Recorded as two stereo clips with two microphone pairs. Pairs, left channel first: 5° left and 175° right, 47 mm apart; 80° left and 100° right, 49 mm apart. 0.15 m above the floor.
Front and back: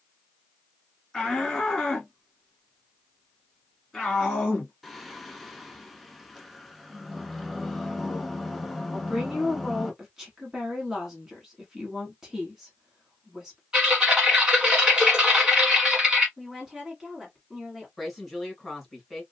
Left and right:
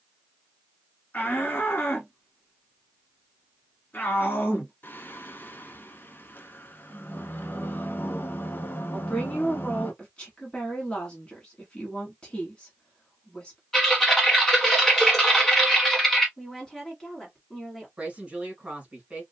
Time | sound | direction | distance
1.1 | a shout | 75° left | 1.4 m
4.8 | singing | 95° left | 0.5 m
8.9 | a woman speaking | 115° left | 1.1 m
13.7 | typing on a keyboard | 150° left | 1.3 m
16.4 | a woman speaking | 135° left | 1.5 m
18.0 | a woman speaking | 85° right | 1.3 m